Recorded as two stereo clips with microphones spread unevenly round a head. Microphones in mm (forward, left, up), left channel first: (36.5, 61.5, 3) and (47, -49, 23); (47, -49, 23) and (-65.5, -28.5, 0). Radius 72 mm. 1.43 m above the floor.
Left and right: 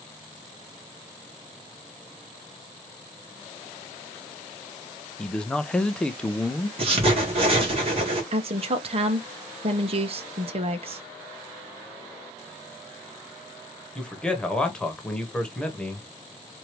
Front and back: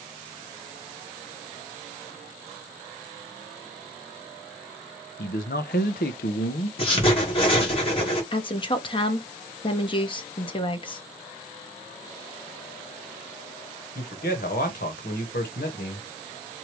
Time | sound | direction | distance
5.2 | a man speaking | 15° left | 0.7 m
6.8 | writing | 50° right | 2 m
8.3 | a woman speaking | 55° right | 1.0 m
13.9 | a man speaking | 15° left | 1.4 m